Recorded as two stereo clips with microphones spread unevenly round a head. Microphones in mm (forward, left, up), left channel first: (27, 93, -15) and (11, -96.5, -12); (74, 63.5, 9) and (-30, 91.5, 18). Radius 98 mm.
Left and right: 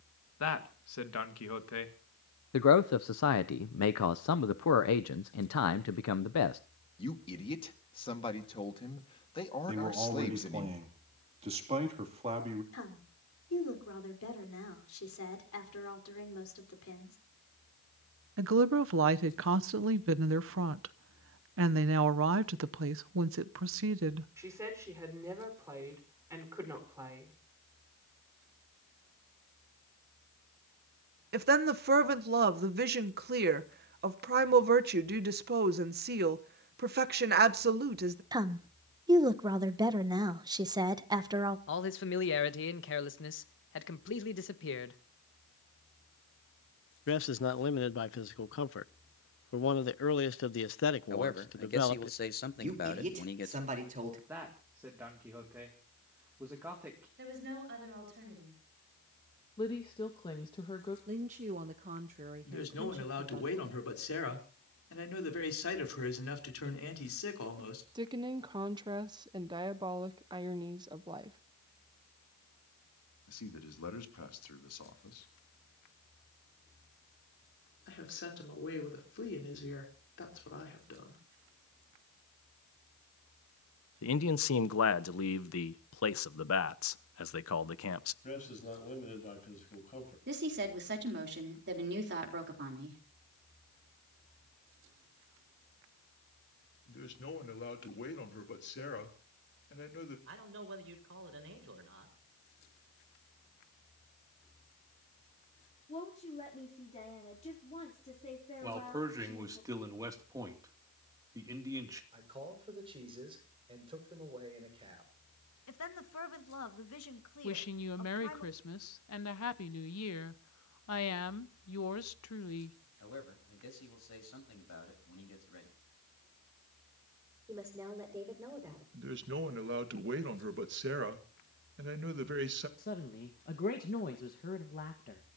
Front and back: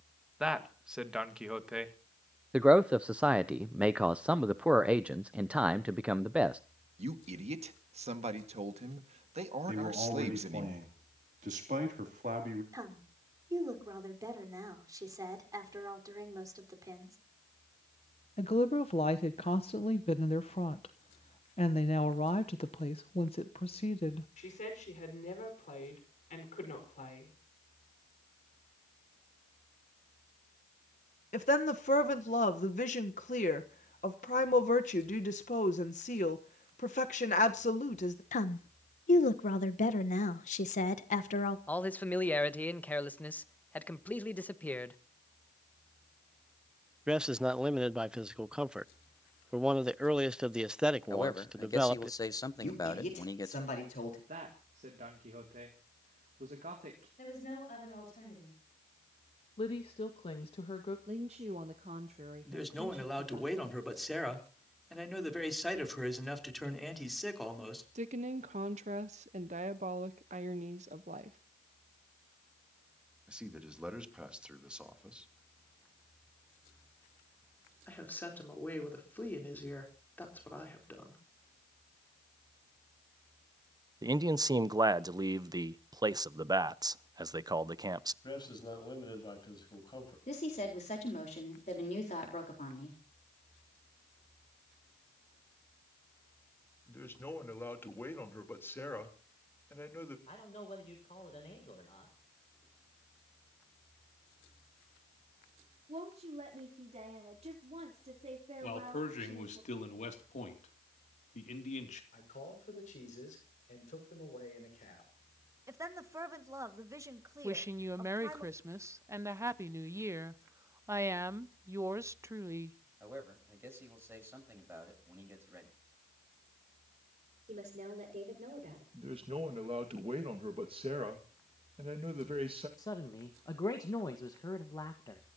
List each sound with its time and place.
0.4 s a man speaking: 85° left, 1.7 m
2.5 s a man speaking: 85° left, 0.6 m
7.0 s a man speaking: 150° left, 1.7 m
9.7 s a man speaking: 160° right, 2.5 m
12.7 s a woman speaking: 105° left, 4.5 m
18.4 s a woman speaking: 75° right, 0.7 m
24.4 s a woman speaking: 20° right, 5 m
31.3 s a woman speaking: 55° right, 1.0 m
38.3 s a woman speaking: 25° right, 1.0 m
41.7 s a man speaking: 60° left, 1.3 m
47.1 s a man speaking: 80° left, 0.6 m
51.1 s a man speaking: 45° left, 0.9 m
52.6 s a man speaking: 45° right, 4 m
54.3 s a man speaking: 175° right, 2.5 m
57.2 s a woman speaking: 60° right, 8.5 m
59.6 s a woman speaking: 20° left, 1.8 m
61.1 s a woman speaking: 150° right, 1.0 m
62.5 s a man speaking: 75° left, 3.5 m
68.0 s a woman speaking: 165° right, 0.8 m
73.3 s a man speaking: 85° left, 3 m
77.9 s a woman speaking: 60° left, 3.5 m
84.0 s a man speaking: 110° left, 0.8 m
88.2 s a man speaking: 35° left, 8 m
90.3 s a woman speaking: 60° right, 4 m
96.9 s a man speaking: 55° left, 3.5 m
100.3 s a man speaking: 75° right, 5 m
105.9 s a woman speaking: 145° left, 3.5 m
108.6 s a man speaking: 20° right, 2.5 m
112.1 s a man speaking: 30° right, 6 m
115.7 s a woman speaking: 100° left, 1.8 m
117.4 s a woman speaking: 100° left, 1.0 m
123.0 s a man speaking: 95° left, 8.5 m
127.5 s a woman speaking: 175° right, 5 m
128.9 s a man speaking: 130° right, 1.5 m
132.8 s a man speaking: 40° left, 1.5 m